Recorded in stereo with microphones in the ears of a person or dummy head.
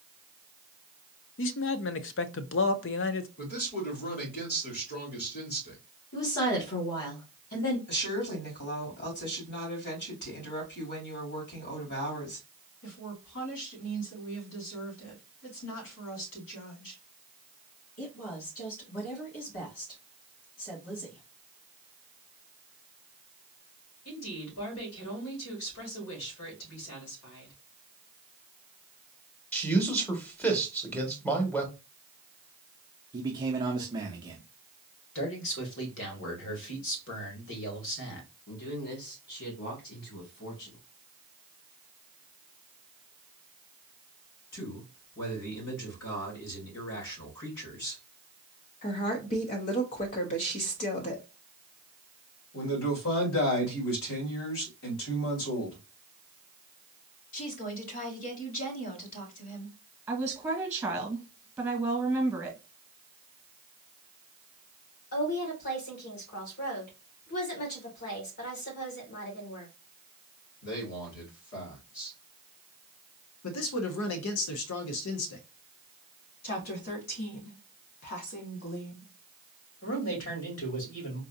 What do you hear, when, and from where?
1.4 s a man speaking: 55° left (ahead or behind), 0.5 m
3.4 s a man speaking: 55° left (ahead or behind), 3 m
6.1 s a woman speaking: 65° left (ahead or behind), 1.7 m
7.9 s a woman speaking: 60° left (ahead or behind), 3 m
12.8 s a woman speaking: 80° left, 2.5 m
18.0 s a woman speaking: 85° left, 2.5 m
24.1 s a woman speaking: 85° left, 2.5 m
29.5 s a man speaking: 10° left (ahead or behind), 1.1 m
33.1 s a man speaking: 20° right (ahead or behind), 0.7 m
35.1 s a man speaking: 70° left (ahead or behind), 1.5 m
38.5 s a man speaking: 70° left (ahead or behind), 1.8 m
44.5 s a man speaking: 85° left, 3 m
48.8 s a woman speaking: 35° left (ahead or behind), 0.8 m
52.5 s a man speaking: 70° left (ahead or behind), 2.0 m
57.3 s a woman speaking: 45° left (ahead or behind), 1.3 m
60.1 s a woman speaking: 10° right (ahead or behind), 1.3 m
65.1 s a woman speaking: 55° left (ahead or behind), 1.9 m
70.6 s a man speaking: 60° left (ahead or behind), 1.9 m
73.4 s a man speaking: 75° left (ahead or behind), 0.8 m
76.4 s a woman speaking: 50° left (ahead or behind), 1.3 m
79.8 s a man speaking: 85° left, 2.5 m